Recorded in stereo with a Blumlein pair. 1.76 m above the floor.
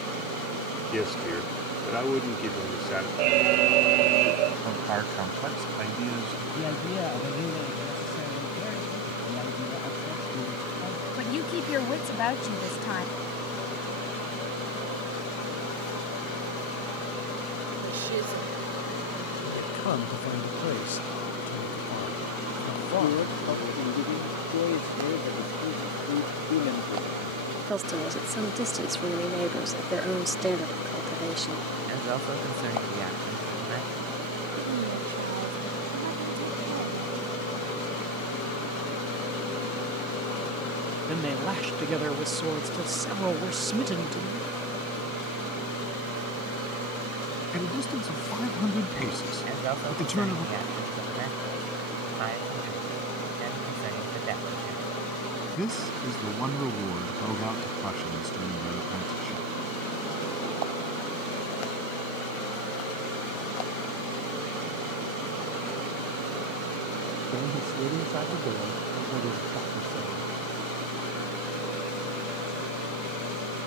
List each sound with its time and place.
0.9 s a man speaking: 5° left
3.2 s an alarm: 40° right
4.7 s a man speaking: 30° right
6.5 s a man speaking: 25° left
11.2 s a woman speaking: 35° left
17.8 s a woman speaking: 60° right
19.4 s a man speaking: 60° left
22.8 s a man speaking: 60° left
27.7 s a woman speaking: 5° right
31.9 s a man speaking: 40° right
34.6 s a woman speaking: 65° right
41.1 s a man speaking: 15° right
47.5 s a man speaking: 5° left
49.5 s a man speaking: 40° right
55.5 s a man speaking: 5° right
67.3 s a man speaking: 40° right